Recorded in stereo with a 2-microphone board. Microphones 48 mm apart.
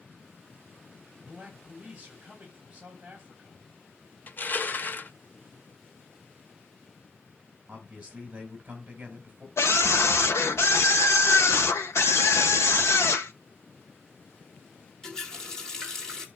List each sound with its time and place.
1.2 s a man speaking: 20° right (ahead or behind), 5.5 m
4.3 s crushing: 40° left (ahead or behind), 0.6 m
7.7 s a man speaking: 20° right (ahead or behind), 5.5 m
9.6 s a scream: 75° left (ahead or behind), 1.1 m
15.0 s a running tap: 15° left (ahead or behind), 2.5 m